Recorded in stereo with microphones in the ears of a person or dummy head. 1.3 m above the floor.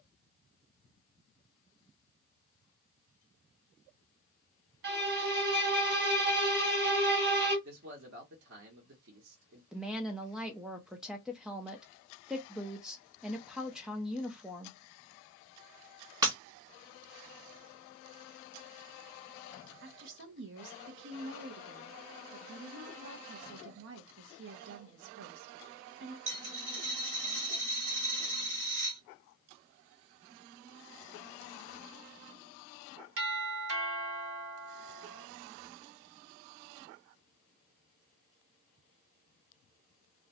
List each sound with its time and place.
4.8 s a violin: 60° right (ahead or behind), 1.6 m
7.7 s a man speaking: 65° right (ahead or behind), 0.9 m
9.7 s a woman speaking: centre (ahead or behind), 0.5 m
16.2 s breaking glass: 20° right (ahead or behind), 0.8 m
19.8 s a woman speaking: 65° right (ahead or behind), 0.6 m
26.3 s a dropped coin: 60° right (ahead or behind), 1.8 m
33.2 s a doorbell: 60° right (ahead or behind), 1.6 m